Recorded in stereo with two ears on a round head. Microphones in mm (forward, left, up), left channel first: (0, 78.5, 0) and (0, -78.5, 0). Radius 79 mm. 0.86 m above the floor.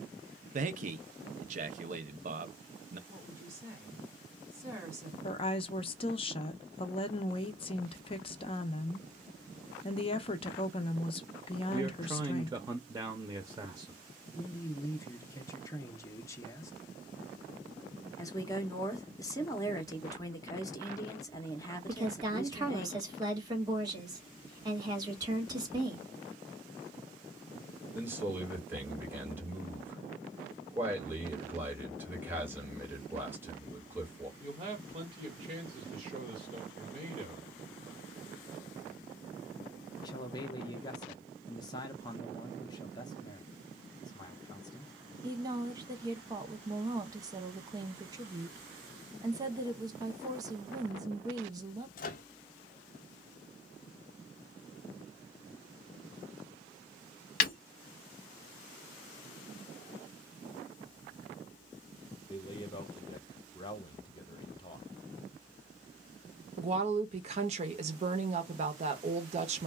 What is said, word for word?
Thank ye, ejaculated Bob. No. What would you say? Sir, said her eyes were still shut, a leaden weight seemed fixed on them, and the effort to open them was beyond her strength. We are trying to hunt down the assassin. When do you leave here to catch your train, Jude? She asked. As we go north, the similarity between the coast Indians and the inhabitants because Don Carlos has fled from Borges and has returned to Spain. Then slowly the thing began to move. Quietly it glided to the chasm it had blasted with cliff wall. You'll have plenty of chances to show the stuff you're made of. I shall obey Lady Augusta and decide upon the one who shall best merit, smiled Constance. He acknowledged that he had fought with Morant to settle the claim for tribute, and said that it was by force of winds and waves alone. Guadalupe country is burning up about that old Dutchman.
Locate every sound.
0.5 s a man speaking: 45° right (ahead or behind), 0.6 m
3.1 s a woman speaking: 15° right (ahead or behind), 1.6 m
5.2 s a woman speaking: 30° left (ahead or behind), 0.6 m
11.7 s a man speaking: 20° right (ahead or behind), 0.6 m
14.4 s a man speaking: 15° left (ahead or behind), 0.6 m
18.2 s a woman speaking: 20° left (ahead or behind), 0.8 m
21.9 s a woman speaking: 25° right (ahead or behind), 1.5 m
27.9 s a man speaking: 15° right (ahead or behind), 1.5 m
34.4 s a man speaking: 30° right (ahead or behind), 1.3 m
40.0 s a man speaking: 25° left (ahead or behind), 0.6 m
45.2 s a woman speaking: 20° right (ahead or behind), 0.6 m
52.0 s a microwave: 50° left (ahead or behind), 0.5 m
57.4 s breaking glass: 55° left (ahead or behind), 1.3 m
62.3 s a man speaking: 25° left (ahead or behind), 0.8 m
66.6 s a woman speaking: 40° right (ahead or behind), 0.8 m